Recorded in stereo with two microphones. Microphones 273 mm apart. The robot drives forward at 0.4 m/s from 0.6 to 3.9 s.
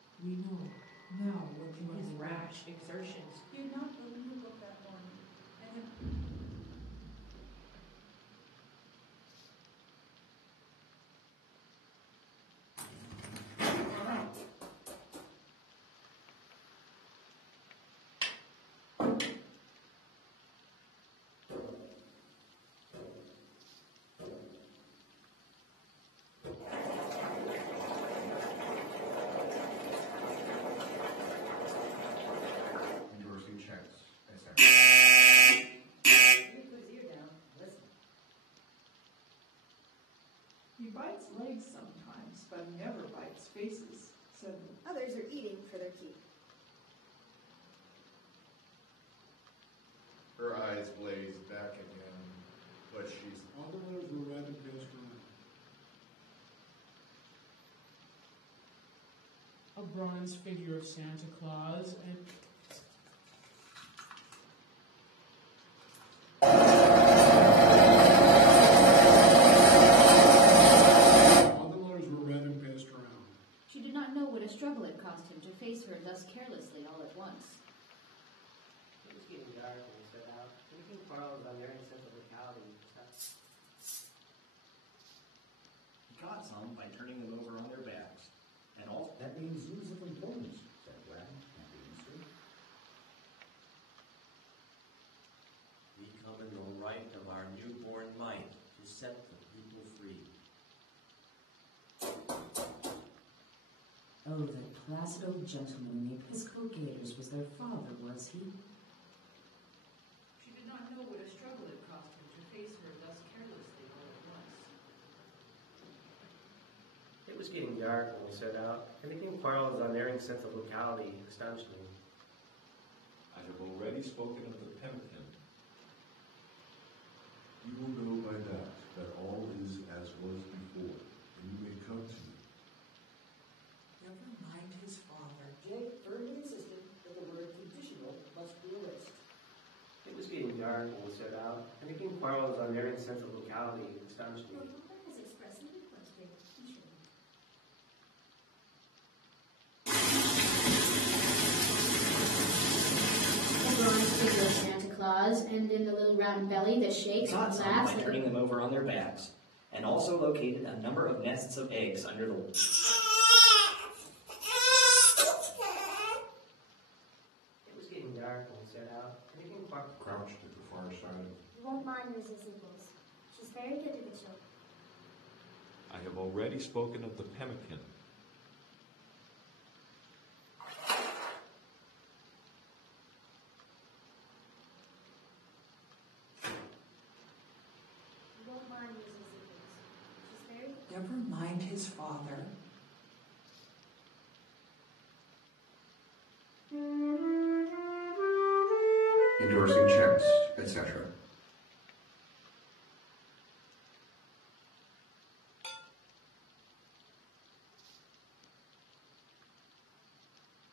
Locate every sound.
0.2 s a woman speaking: 80° left, 1.4 m; by 2.7 s 60° left (ahead or behind), 1.6 m
1.8 s a woman speaking: 5° left (ahead or behind), 0.6 m
3.5 s a woman speaking: 15° left (ahead or behind), 1.2 m
6.0 s an explosion: centre (ahead or behind), 1.6 m
12.8 s a zipper: 35° left (ahead or behind), 0.9 m
14.3 s running footsteps: centre (ahead or behind), 1.7 m
18.2 s tapping: 20° right (ahead or behind), 1.9 m
21.5 s tapping: 55° right (ahead or behind), 1.1 m
26.6 s boiling: 30° left (ahead or behind), 1.6 m
33.1 s a man speaking: 15° left (ahead or behind), 2 m
34.6 s an alarm: 65° right (ahead or behind), 0.6 m
36.5 s a man speaking: 30° left (ahead or behind), 1.4 m
40.8 s a woman speaking: centre (ahead or behind), 1.0 m
44.9 s a woman speaking: 10° right (ahead or behind), 0.7 m
50.4 s a man speaking: 40° left (ahead or behind), 1.2 m
53.5 s a man speaking: 45° left (ahead or behind), 1.6 m
59.8 s a woman speaking: 25° left (ahead or behind), 0.7 m
62.3 s tearing paper: centre (ahead or behind), 0.7 m
66.4 s a drill: 5° left (ahead or behind), 1.5 m
71.5 s a man speaking: 45° left (ahead or behind), 0.7 m
73.7 s a woman speaking: 20° right (ahead or behind), 0.6 m
79.0 s a man speaking: 65° right (ahead or behind), 1.2 m
83.1 s cutlery clinking: 30° right (ahead or behind), 1.2 m
86.1 s a man speaking: 65° left (ahead or behind), 0.7 m
89.2 s a man speaking: 15° right (ahead or behind), 2.5 m
96.0 s a man speaking: 50° left (ahead or behind), 0.7 m
102.0 s running footsteps: 20° right (ahead or behind), 2.0 m; by 103.0 s 5° right (ahead or behind), 1.8 m
104.2 s a woman speaking: 45° left (ahead or behind), 0.7 m
110.4 s a woman speaking: 35° right (ahead or behind), 1.4 m
117.3 s a man speaking: 50° right (ahead or behind), 0.7 m
123.3 s a man speaking: 35° right (ahead or behind), 2 m
127.6 s a man speaking: 70° right (ahead or behind), 1.3 m
134.0 s a woman speaking: 45° right (ahead or behind), 0.8 m
135.6 s a man speaking: 20° right (ahead or behind), 2 m
140.1 s a man speaking: 45° right (ahead or behind), 1.7 m
144.5 s a woman speaking: 5° right (ahead or behind), 1.9 m
149.9 s boiling: 5° left (ahead or behind), 1.7 m
153.6 s a woman speaking: 40° right (ahead or behind), 0.8 m
157.2 s a man speaking: 20° left (ahead or behind), 1.0 m
162.5 s a baby crying: 20° left (ahead or behind), 0.9 m
167.7 s a man speaking: 10° left (ahead or behind), 2.0 m
169.9 s a man speaking: 25° left (ahead or behind), 1.0 m
171.5 s a woman speaking: 5° right (ahead or behind), 0.6 m
175.9 s a man speaking: 5° right (ahead or behind), 0.5 m
180.6 s a splash: 15° left (ahead or behind), 0.9 m
186.4 s a gunshot: 25° left (ahead or behind), 1.7 m
188.4 s a woman speaking: 35° right (ahead or behind), 1.0 m
190.9 s a woman speaking: 5° right (ahead or behind), 1.0 m
196.7 s a flute: 5° right (ahead or behind), 2 m
199.4 s a man speaking: 30° right (ahead or behind), 1.1 m
205.6 s dishes clattering: 20° left (ahead or behind), 0.7 m